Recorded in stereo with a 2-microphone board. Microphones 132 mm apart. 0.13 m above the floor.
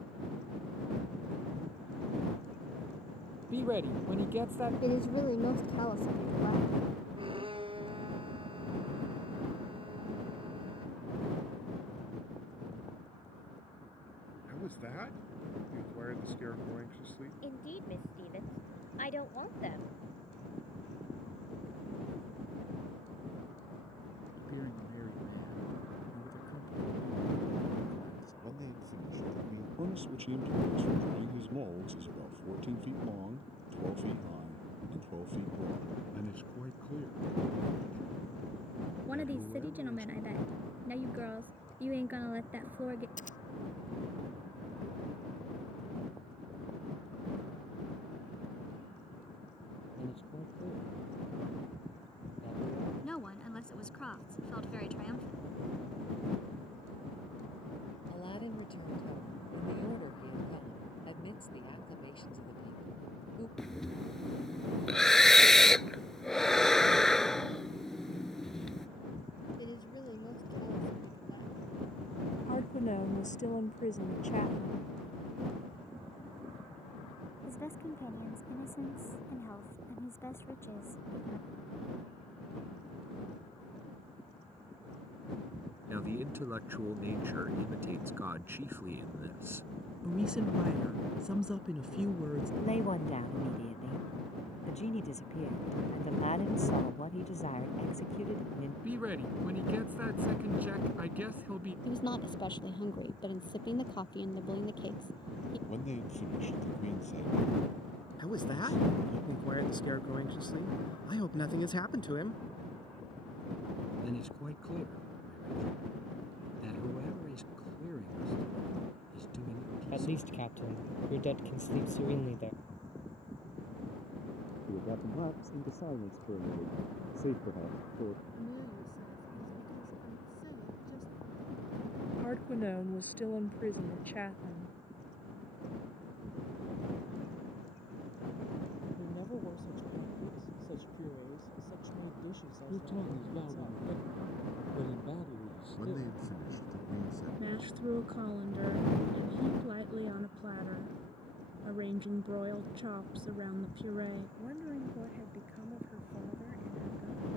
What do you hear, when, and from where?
3.5 s a man speaking: 15° right (ahead or behind)
4.8 s a woman speaking: 45° left (ahead or behind)
7.2 s a violin: 45° right (ahead or behind)
14.5 s a man speaking: 10° left (ahead or behind)
17.4 s a woman speaking: 85° left
24.4 s a man speaking: 30° left (ahead or behind)
28.4 s a man speaking: 25° right (ahead or behind)
29.8 s a man speaking: 50° right (ahead or behind)
36.1 s a man speaking: 10° left (ahead or behind)
39.1 s a woman speaking: 15° right (ahead or behind)
43.2 s scissors: 75° left (ahead or behind)
50.0 s a man speaking: 50° left (ahead or behind)
53.0 s a woman speaking: 5° left (ahead or behind)
58.1 s a woman speaking: 40° left (ahead or behind)
63.6 s breathing: 5° left (ahead or behind)
69.6 s a woman speaking: 35° left (ahead or behind)
72.5 s a woman speaking: 70° left (ahead or behind)
77.5 s a woman speaking: 20° left (ahead or behind)
85.9 s a man speaking: 20° right (ahead or behind)
90.0 s a woman speaking: 5° right (ahead or behind)
92.6 s a woman speaking: 55° left (ahead or behind)
98.8 s a man speaking: 15° right (ahead or behind)
101.8 s a woman speaking: 35° left (ahead or behind)
105.7 s a man speaking: 60° left (ahead or behind)
108.2 s a man speaking: 35° left (ahead or behind)
114.0 s a man speaking: 5° left (ahead or behind)
119.9 s a man speaking: 70° left (ahead or behind)
124.7 s a man speaking: 55° left (ahead or behind)
128.3 s a woman speaking: 30° left (ahead or behind)
132.2 s a woman speaking: 15° left (ahead or behind)
139.0 s a woman speaking: 30° left (ahead or behind)
142.7 s a man speaking: 45° left (ahead or behind)
145.8 s a man speaking: 25° left (ahead or behind)
147.4 s a woman speaking: 40° right (ahead or behind)
154.4 s a woman speaking: 15° right (ahead or behind)